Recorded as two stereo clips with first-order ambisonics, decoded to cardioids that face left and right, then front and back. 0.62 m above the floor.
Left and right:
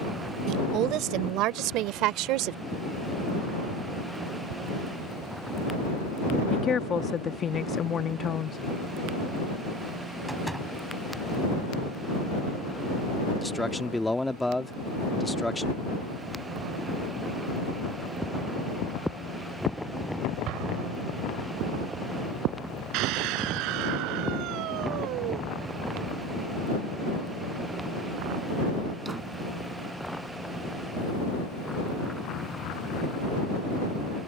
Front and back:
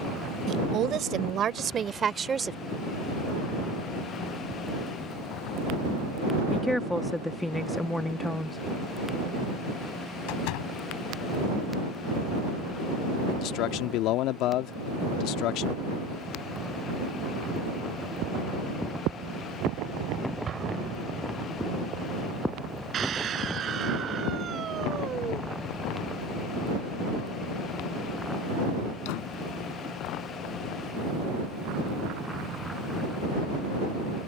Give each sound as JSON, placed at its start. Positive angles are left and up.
{"t": 0.5, "sound": "a woman speaking", "azimuth_deg": -130}
{"t": 6.5, "sound": "a woman speaking", "azimuth_deg": 80}
{"t": 10.3, "sound": "a door slam", "azimuth_deg": -5}
{"t": 13.4, "sound": "a man speaking", "azimuth_deg": 5}
{"t": 20.5, "sound": "an explosion", "azimuth_deg": -115}
{"t": 22.9, "sound": "a scream", "azimuth_deg": -115}
{"t": 29.1, "sound": "a door slam", "azimuth_deg": -15}